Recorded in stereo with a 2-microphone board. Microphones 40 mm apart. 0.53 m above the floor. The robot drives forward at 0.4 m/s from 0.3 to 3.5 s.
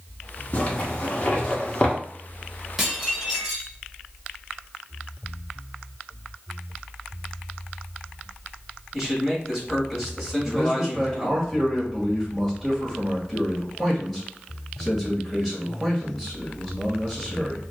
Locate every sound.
0.5 s a zipper: 35° left (ahead or behind), 1.2 m
2.8 s dishes clattering: 5° right (ahead or behind), 1.6 m
8.9 s a man speaking: centre (ahead or behind), 2.5 m
10.4 s a man speaking: 5° left (ahead or behind), 2 m